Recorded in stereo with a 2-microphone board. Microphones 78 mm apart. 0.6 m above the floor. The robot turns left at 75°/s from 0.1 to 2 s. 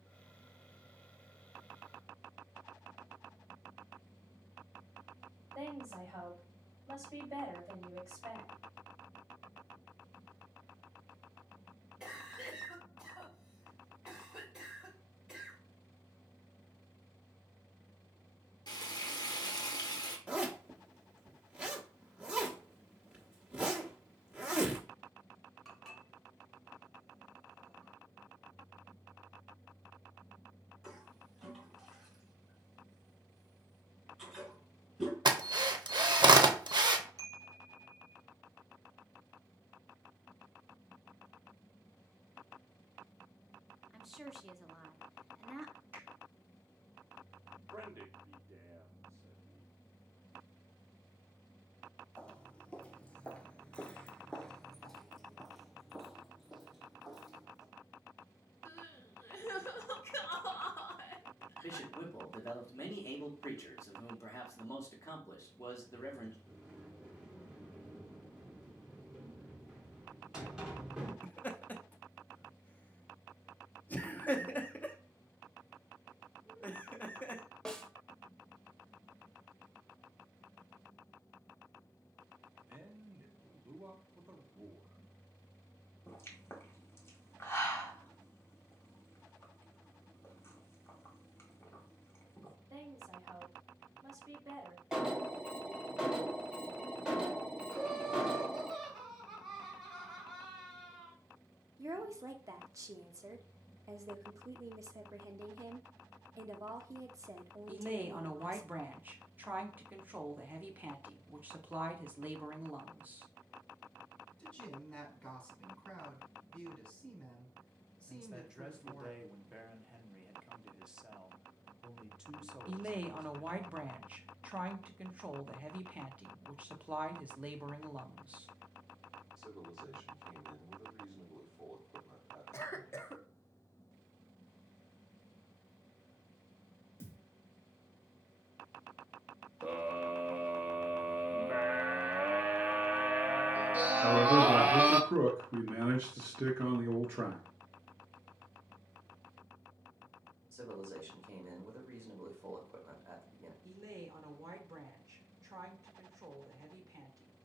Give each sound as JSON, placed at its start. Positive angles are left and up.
{"t": 5.5, "sound": "a woman speaking", "side_deg": -40, "distance_m": 2.5}
{"t": 12.0, "sound": "a cough", "side_deg": -10, "distance_m": 2.0}
{"t": 18.7, "sound": "frying", "side_deg": 60, "distance_m": 1.0}
{"t": 20.3, "sound": "a zipper", "side_deg": -15, "distance_m": 1.2}
{"t": 25.6, "sound": "dishes clattering", "side_deg": 0, "distance_m": 1.6}
{"t": 30.8, "sound": "a toilet flushing", "side_deg": -5, "distance_m": 2.5}
{"t": 35.2, "sound": "a drill", "side_deg": -75, "distance_m": 0.6}
{"t": 37.2, "sound": "a chime", "side_deg": -55, "distance_m": 0.8}
{"t": 43.9, "sound": "a woman speaking", "side_deg": -5, "distance_m": 0.7}
{"t": 45.9, "sound": "a finger snap", "side_deg": -25, "distance_m": 2.5}
{"t": 47.7, "sound": "a man speaking", "side_deg": -40, "distance_m": 1.2}
{"t": 52.2, "sound": "footsteps", "side_deg": 15, "distance_m": 1.1}
{"t": 58.6, "sound": "crying", "side_deg": 35, "distance_m": 0.8}
{"t": 61.6, "sound": "a man speaking", "side_deg": 40, "distance_m": 1.4}
{"t": 66.5, "sound": "a sliding door", "side_deg": -10, "distance_m": 2.0}
{"t": 71.2, "sound": "laughter", "side_deg": 20, "distance_m": 0.6}
{"t": 77.7, "sound": "a snare drum", "side_deg": 10, "distance_m": 0.6}
{"t": 82.7, "sound": "a man speaking", "side_deg": -30, "distance_m": 0.9}
{"t": 86.1, "sound": "a pop", "side_deg": 30, "distance_m": 1.4}
{"t": 92.7, "sound": "a woman speaking", "side_deg": -50, "distance_m": 1.5}
{"t": 94.9, "sound": "an alarm", "side_deg": -10, "distance_m": 1.0}
{"t": 97.7, "sound": "laughter", "side_deg": 0, "distance_m": 2.0}
{"t": 101.8, "sound": "a woman speaking", "side_deg": -45, "distance_m": 0.8}
{"t": 107.7, "sound": "a woman speaking", "side_deg": -25, "distance_m": 0.9}
{"t": 114.4, "sound": "a man speaking", "side_deg": 15, "distance_m": 1.8}
{"t": 118.1, "sound": "a man speaking", "side_deg": -10, "distance_m": 0.8}
{"t": 122.7, "sound": "a woman speaking", "side_deg": -20, "distance_m": 0.7}
{"t": 129.4, "sound": "a man speaking", "side_deg": -10, "distance_m": 1.8}
{"t": 132.5, "sound": "a cough", "side_deg": 35, "distance_m": 0.6}
{"t": 137.0, "sound": "a thud", "side_deg": 30, "distance_m": 1.1}
{"t": 139.6, "sound": "a scream", "side_deg": -20, "distance_m": 0.6}
{"t": 144.0, "sound": "a man speaking", "side_deg": -30, "distance_m": 0.8}
{"t": 150.5, "sound": "a man speaking", "side_deg": -35, "distance_m": 1.5}
{"t": 153.6, "sound": "a woman speaking", "side_deg": -50, "distance_m": 1.8}